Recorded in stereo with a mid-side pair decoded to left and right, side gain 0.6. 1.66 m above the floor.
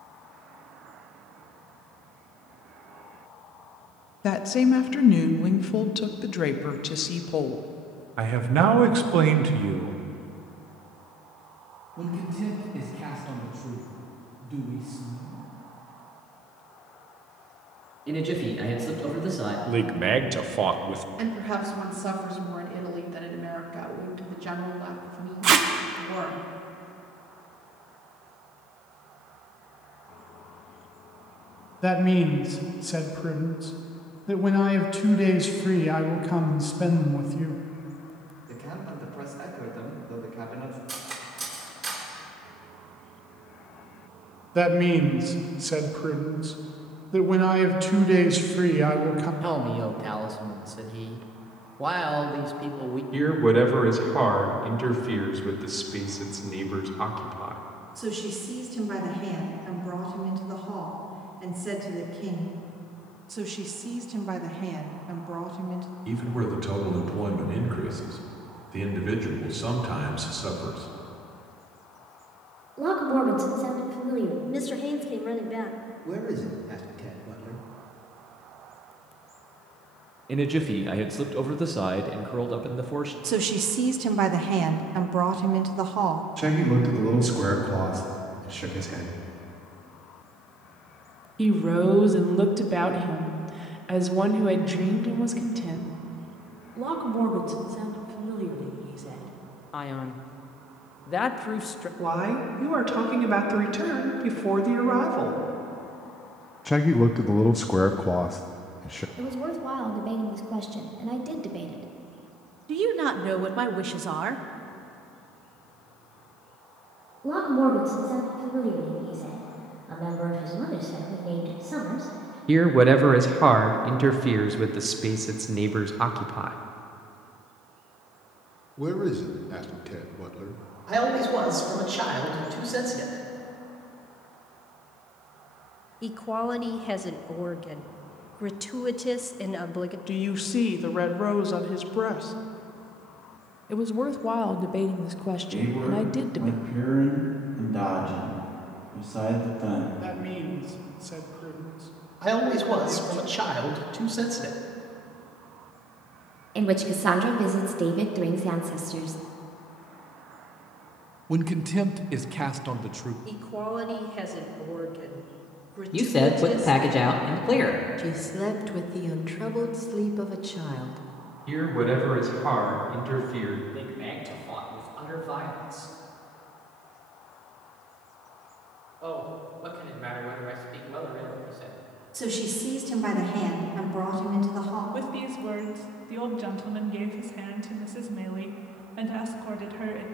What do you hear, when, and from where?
4.2 s a woman speaking: 55° left, 0.7 m
8.2 s a man speaking: 70° right, 0.9 m
12.0 s a man speaking: 40° right, 2 m
18.1 s a man speaking: 25° right, 4 m
19.7 s a man speaking: 50° right, 0.9 m
21.2 s a woman speaking: 70° right, 2 m
25.4 s tape being pulled: 55° right, 0.8 m
31.8 s a man speaking: 10° left, 1.5 m
38.5 s a man speaking: 70° right, 4.5 m
40.9 s cutlery clinking: 40° right, 3 m
44.5 s a man speaking: 25° right, 1.3 m
49.4 s a man speaking: 15° right, 1.4 m
53.1 s a man speaking: 20° right, 2 m
58.0 s a woman speaking: 30° right, 4.5 m
63.3 s a woman speaking: 40° right, 1.5 m
66.0 s a man speaking: 35° right, 3.5 m
72.8 s a woman speaking: 45° right, 4.5 m
74.4 s a woman speaking: 20° left, 1.2 m
76.0 s a man speaking: 45° right, 3.5 m
80.3 s a man speaking: 20° right, 0.8 m
83.2 s a woman speaking: 65° right, 0.8 m
86.4 s a man speaking: 50° right, 3.5 m
91.4 s a woman speaking: 15° right, 1.3 m
96.8 s a woman speaking: 60° right, 2 m
99.7 s a man speaking: 35° left, 0.8 m
102.0 s a woman speaking: 50° right, 2 m
106.7 s a man speaking: 10° left, 0.5 m
109.2 s a woman speaking: 35° right, 1.6 m
112.7 s a woman speaking: 60° right, 0.8 m
117.2 s a woman speaking: 35° right, 2.0 m
122.5 s a man speaking: 30° right, 0.7 m
128.8 s a man speaking: 5° right, 1.6 m
130.9 s a man speaking: 50° right, 4.5 m
136.0 s a woman speaking: 10° left, 0.7 m
140.1 s a woman speaking: 40° left, 0.8 m
143.7 s a woman speaking: 20° left, 0.8 m
145.5 s a man speaking: 35° right, 2 m
150.0 s a man speaking: 25° right, 2.5 m
152.2 s a man speaking: 30° right, 2 m
156.6 s a woman speaking: 50° right, 1.5 m
161.3 s a man speaking: 25° right, 0.8 m
163.2 s a woman speaking: 25° right, 2 m
165.9 s a man speaking: 30° left, 1.1 m
168.0 s a woman speaking: 10° left, 1.4 m
171.5 s a man speaking: 35° right, 4.5 m
173.7 s a man speaking: 65° right, 4.5 m
179.0 s a man speaking: 60° right, 4.5 m
182.1 s a woman speaking: 40° right, 3.5 m
184.9 s a woman speaking: 60° right, 1.5 m